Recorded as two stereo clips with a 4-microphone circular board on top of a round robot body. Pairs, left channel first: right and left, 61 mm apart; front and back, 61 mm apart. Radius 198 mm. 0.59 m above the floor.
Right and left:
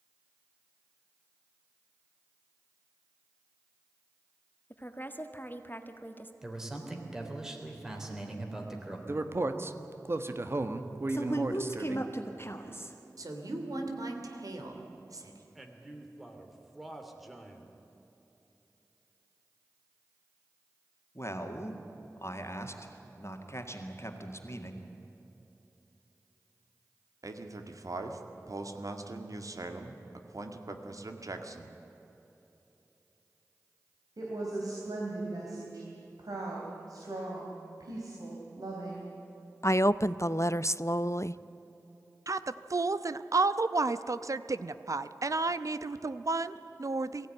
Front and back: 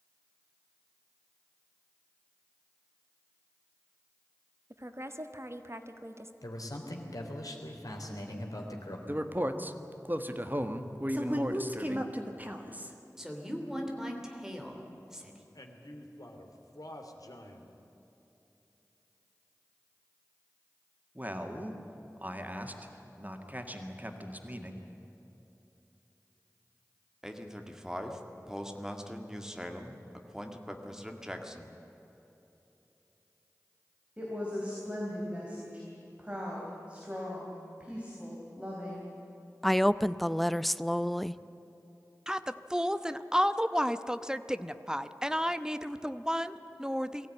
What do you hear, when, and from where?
4.7 s a woman speaking: 145° right, 1.6 m
6.4 s a man speaking: 10° left, 3.5 m
9.1 s a man speaking: 130° left, 1.6 m
11.1 s a woman speaking: 125° right, 1.8 m
13.2 s a woman speaking: 100° left, 3 m
15.6 s a man speaking: 5° left, 2.5 m
21.1 s a man speaking: 120° right, 2 m
27.2 s a man speaking: 100° left, 2 m
34.2 s a woman speaking: 110° left, 3.5 m
39.6 s a woman speaking: 90° right, 0.7 m
42.3 s a woman speaking: 100° left, 0.9 m